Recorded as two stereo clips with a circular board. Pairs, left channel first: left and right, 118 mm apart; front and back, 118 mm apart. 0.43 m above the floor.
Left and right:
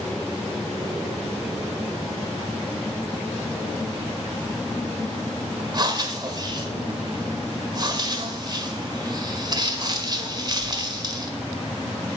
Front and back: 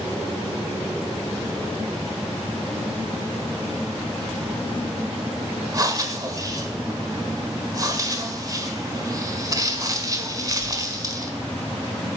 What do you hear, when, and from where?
5.7 s breathing: 130° right, 1.4 m